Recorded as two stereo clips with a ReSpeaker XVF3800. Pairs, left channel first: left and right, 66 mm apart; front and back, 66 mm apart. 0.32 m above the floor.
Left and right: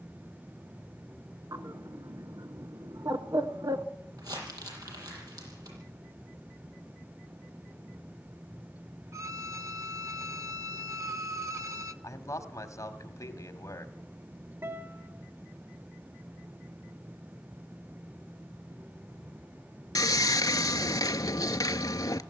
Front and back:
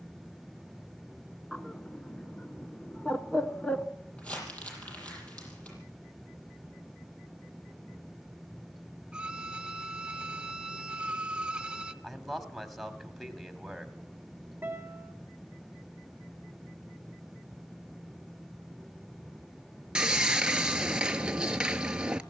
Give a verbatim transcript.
I had lost myself completely in work.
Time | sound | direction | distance
1.5 | a bird | 75° right | 1.1 m
4.2 | crumpling | 70° right | 8 m
9.1 | a violin | 110° right | 0.8 m
12.0 | a man speaking | 90° left | 2 m
14.6 | a guitar | 120° right | 2.5 m
19.9 | sawing | 105° left | 0.8 m